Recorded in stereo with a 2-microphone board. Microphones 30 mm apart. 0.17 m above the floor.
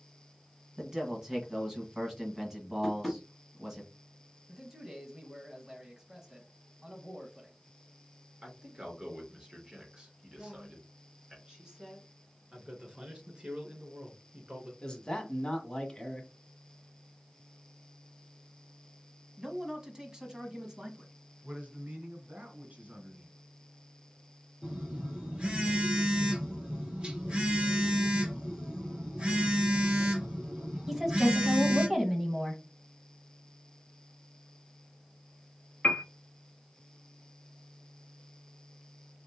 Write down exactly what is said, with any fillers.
The devil take those who first invented balls. Was it? Within two days we were, as Larry expressed it, on a war footing. I think I'll go with Mister Jenks, he decided. Yeah, she said. I've got the finest material in the world. He brought with Is that not like Eric? No one ought to take such arguments lightly. What is the meaning of that which is underneath? He says Jessica won't look at him anymore.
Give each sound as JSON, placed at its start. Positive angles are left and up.
{"t": 0.8, "sound": "a man speaking", "side_deg": -15, "distance_m": 1.2}
{"t": 2.8, "sound": "tapping", "side_deg": 0, "distance_m": 1.5}
{"t": 4.5, "sound": "a man speaking", "side_deg": -10, "distance_m": 1.0}
{"t": 8.4, "sound": "a man speaking", "side_deg": -20, "distance_m": 2.0}
{"t": 10.4, "sound": "a woman speaking", "side_deg": -20, "distance_m": 2.5}
{"t": 12.5, "sound": "a man speaking", "side_deg": -25, "distance_m": 2.0}
{"t": 14.8, "sound": "a man speaking", "side_deg": 30, "distance_m": 1.1}
{"t": 19.4, "sound": "a man speaking", "side_deg": -20, "distance_m": 1.1}
{"t": 21.4, "sound": "a man speaking", "side_deg": -50, "distance_m": 1.9}
{"t": 24.6, "sound": "a phone buzzing", "side_deg": -30, "distance_m": 1.8}
{"t": 30.9, "sound": "a woman speaking", "side_deg": -10, "distance_m": 1.0}
{"t": 35.8, "sound": "a piano", "side_deg": 45, "distance_m": 0.6}